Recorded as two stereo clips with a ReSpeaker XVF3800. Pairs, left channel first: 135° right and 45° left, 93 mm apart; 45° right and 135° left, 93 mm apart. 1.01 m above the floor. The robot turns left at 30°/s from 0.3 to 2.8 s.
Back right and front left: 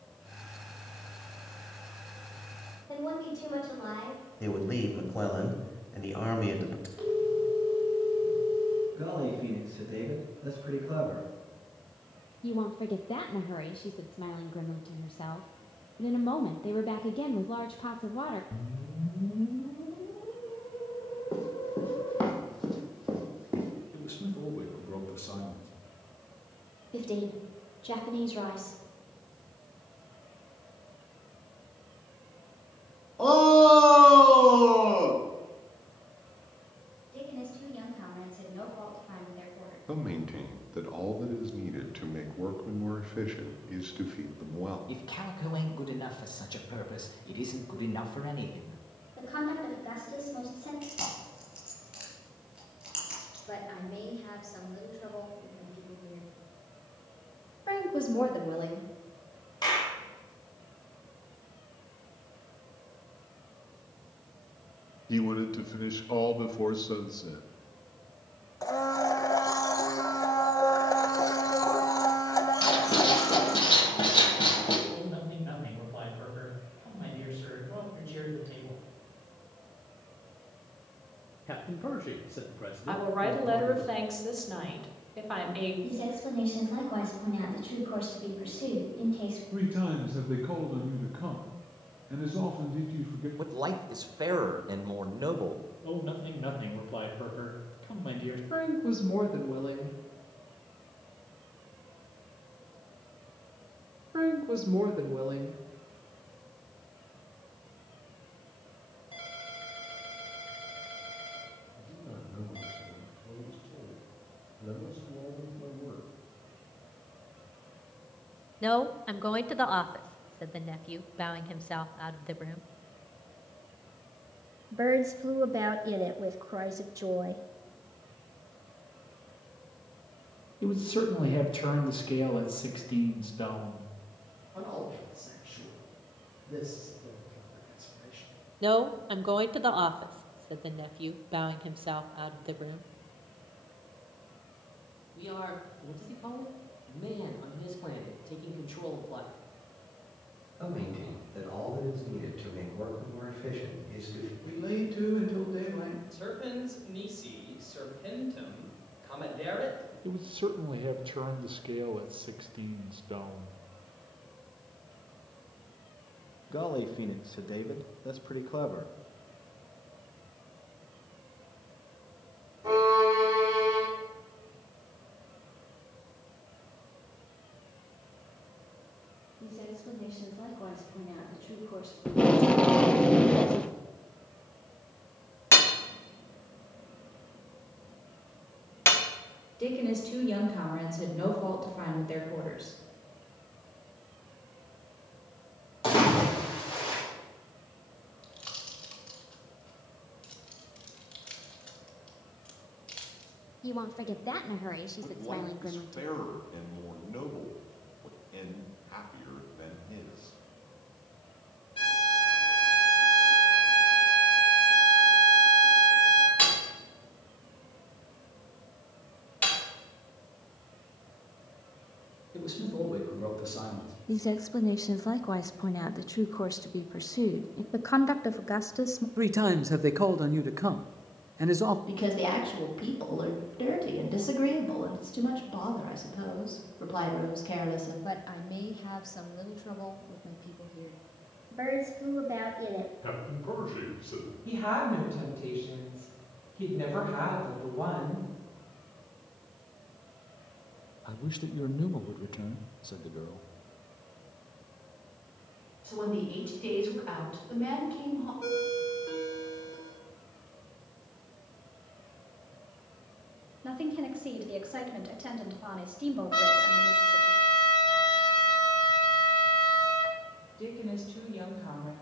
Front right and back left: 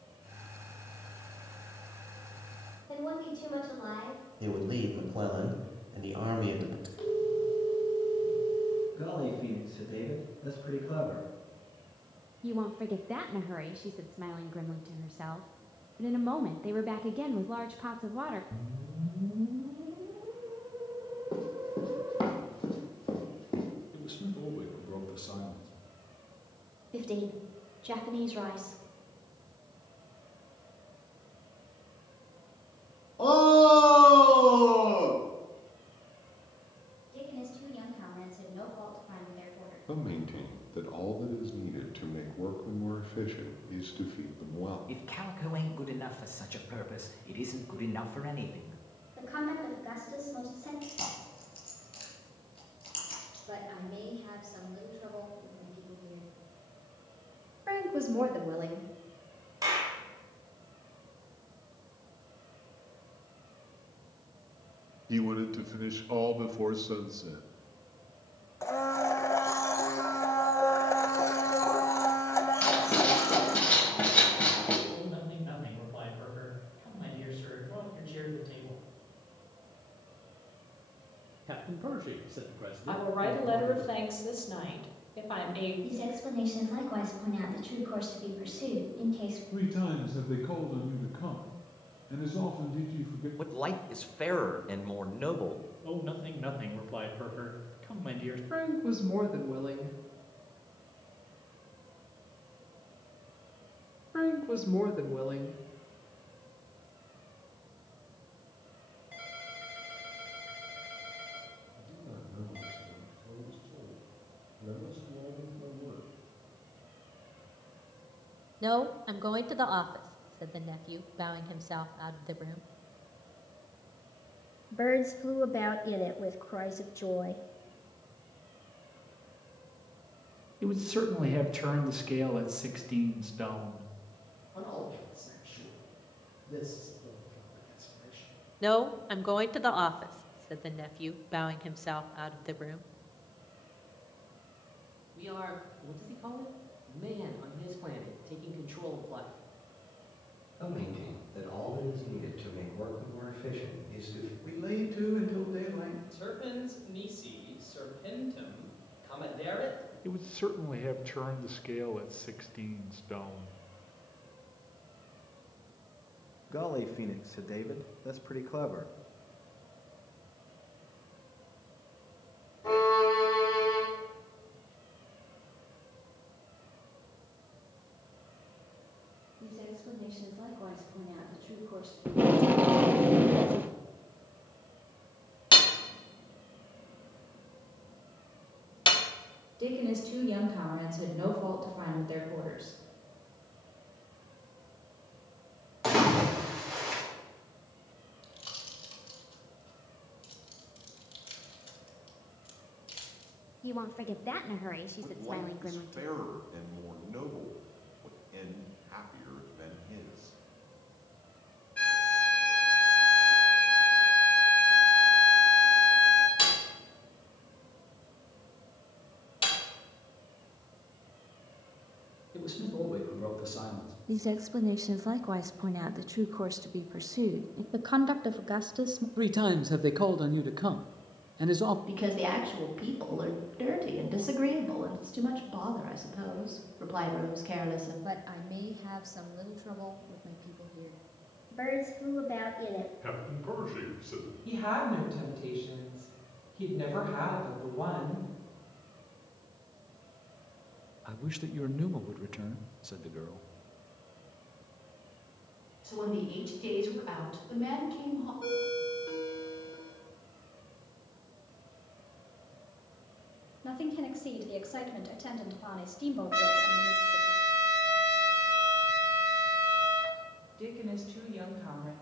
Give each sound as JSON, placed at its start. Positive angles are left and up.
{"t": 2.9, "sound": "a woman speaking", "azimuth_deg": -80, "distance_m": 4.5}
{"t": 4.4, "sound": "a man speaking", "azimuth_deg": 160, "distance_m": 2.5}
{"t": 7.0, "sound": "a phone ringing", "azimuth_deg": -30, "distance_m": 4.0}
{"t": 8.9, "sound": "a man speaking", "azimuth_deg": -10, "distance_m": 6.0}
{"t": 12.4, "sound": "a woman speaking", "azimuth_deg": -150, "distance_m": 0.6}
{"t": 18.5, "sound": "a whoosh", "azimuth_deg": -170, "distance_m": 0.7}
{"t": 21.3, "sound": "running footsteps", "azimuth_deg": -80, "distance_m": 3.0}
{"t": 23.9, "sound": "a man speaking", "azimuth_deg": -75, "distance_m": 2.5}
{"t": 26.9, "sound": "a woman speaking", "azimuth_deg": -145, "distance_m": 2.0}
{"t": 33.2, "sound": "a shout", "azimuth_deg": -50, "distance_m": 2.5}
{"t": 37.1, "sound": "a woman speaking", "azimuth_deg": -60, "distance_m": 5.5}
{"t": 39.9, "sound": "a man speaking", "azimuth_deg": -35, "distance_m": 1.3}
{"t": 44.9, "sound": "a man speaking", "azimuth_deg": -110, "distance_m": 1.7}
{"t": 49.2, "sound": "a woman speaking", "azimuth_deg": -110, "distance_m": 4.5}
{"t": 50.8, "sound": "chewing", "azimuth_deg": -35, "distance_m": 4.5}
{"t": 53.5, "sound": "a woman speaking", "azimuth_deg": 170, "distance_m": 3.0}
{"t": 57.7, "sound": "a woman speaking", "azimuth_deg": -165, "distance_m": 2.0}
{"t": 59.6, "sound": "a clap", "azimuth_deg": -175, "distance_m": 2.0}
{"t": 65.1, "sound": "a man speaking", "azimuth_deg": -175, "distance_m": 0.8}
{"t": 68.6, "sound": "a blender", "azimuth_deg": -95, "distance_m": 0.6}
{"t": 72.6, "sound": "writing", "azimuth_deg": -120, "distance_m": 1.8}
{"t": 74.9, "sound": "a man speaking", "azimuth_deg": -70, "distance_m": 5.0}
{"t": 81.5, "sound": "a man speaking", "azimuth_deg": 170, "distance_m": 1.0}
{"t": 82.9, "sound": "a woman speaking", "azimuth_deg": -45, "distance_m": 2.5}
{"t": 85.8, "sound": "a woman speaking", "azimuth_deg": -135, "distance_m": 5.0}
{"t": 89.5, "sound": "a man speaking", "azimuth_deg": -25, "distance_m": 1.2}
{"t": 93.4, "sound": "a man speaking", "azimuth_deg": 30, "distance_m": 1.0}
{"t": 95.8, "sound": "a man speaking", "azimuth_deg": -125, "distance_m": 2.0}
{"t": 98.5, "sound": "a woman speaking", "azimuth_deg": -150, "distance_m": 1.8}
{"t": 104.1, "sound": "a woman speaking", "azimuth_deg": 15, "distance_m": 1.1}
{"t": 109.1, "sound": "a ringtone", "azimuth_deg": -150, "distance_m": 3.5}
{"t": 111.8, "sound": "a man speaking", "azimuth_deg": 160, "distance_m": 2.0}
{"t": 118.6, "sound": "a woman speaking", "azimuth_deg": 150, "distance_m": 0.5}
{"t": 124.7, "sound": "a woman speaking", "azimuth_deg": 0, "distance_m": 0.6}
{"t": 130.6, "sound": "a man speaking", "azimuth_deg": -145, "distance_m": 1.8}
{"t": 134.5, "sound": "a man speaking", "azimuth_deg": -40, "distance_m": 6.0}
{"t": 138.6, "sound": "a woman speaking", "azimuth_deg": 40, "distance_m": 0.6}
{"t": 145.2, "sound": "a man speaking", "azimuth_deg": -155, "distance_m": 2.0}
{"t": 150.6, "sound": "a man speaking", "azimuth_deg": -45, "distance_m": 5.0}
{"t": 154.4, "sound": "a man speaking", "azimuth_deg": -95, "distance_m": 4.0}
{"t": 156.1, "sound": "a man speaking", "azimuth_deg": -50, "distance_m": 4.0}
{"t": 160.0, "sound": "a man speaking", "azimuth_deg": 30, "distance_m": 0.7}
{"t": 166.5, "sound": "a man speaking", "azimuth_deg": -100, "distance_m": 0.7}
{"t": 172.6, "sound": "a violin", "azimuth_deg": 0, "distance_m": 2.0}
{"t": 179.4, "sound": "a woman speaking", "azimuth_deg": 180, "distance_m": 2.5}
{"t": 182.1, "sound": "tape being pulled", "azimuth_deg": 165, "distance_m": 0.6}
{"t": 185.5, "sound": "hammering", "azimuth_deg": -75, "distance_m": 0.9}
{"t": 189.6, "sound": "a woman speaking", "azimuth_deg": 180, "distance_m": 3.0}
{"t": 195.8, "sound": "a splash", "azimuth_deg": -135, "distance_m": 4.0}
{"t": 198.2, "sound": "a pop", "azimuth_deg": -55, "distance_m": 1.8}
{"t": 203.6, "sound": "a woman speaking", "azimuth_deg": -100, "distance_m": 0.7}
{"t": 205.0, "sound": "a man speaking", "azimuth_deg": -170, "distance_m": 1.4}
{"t": 211.8, "sound": "a violin", "azimuth_deg": -120, "distance_m": 1.4}
{"t": 216.4, "sound": "hammering", "azimuth_deg": -60, "distance_m": 2.0}
{"t": 222.3, "sound": "a man speaking", "azimuth_deg": -90, "distance_m": 2.5}
{"t": 224.1, "sound": "a woman speaking", "azimuth_deg": 180, "distance_m": 0.6}
{"t": 227.7, "sound": "a woman speaking", "azimuth_deg": 170, "distance_m": 0.6}
{"t": 229.2, "sound": "a man speaking", "azimuth_deg": 100, "distance_m": 0.5}
{"t": 231.9, "sound": "a woman speaking", "azimuth_deg": -150, "distance_m": 2.0}
{"t": 238.0, "sound": "a woman speaking", "azimuth_deg": 180, "distance_m": 1.1}
{"t": 241.5, "sound": "a woman speaking", "azimuth_deg": 0, "distance_m": 1.1}
{"t": 243.0, "sound": "a man speaking", "azimuth_deg": -125, "distance_m": 4.0}
{"t": 244.4, "sound": "a woman speaking", "azimuth_deg": -70, "distance_m": 5.5}
{"t": 251.1, "sound": "a man speaking", "azimuth_deg": -140, "distance_m": 0.6}
{"t": 255.8, "sound": "a woman speaking", "azimuth_deg": -60, "distance_m": 6.0}
{"t": 258.4, "sound": "a ringtone", "azimuth_deg": -80, "distance_m": 2.5}
{"t": 263.6, "sound": "a woman speaking", "azimuth_deg": -30, "distance_m": 2.0}
{"t": 266.3, "sound": "a trumpet", "azimuth_deg": -165, "distance_m": 1.7}
{"t": 270.6, "sound": "a woman speaking", "azimuth_deg": -140, "distance_m": 2.0}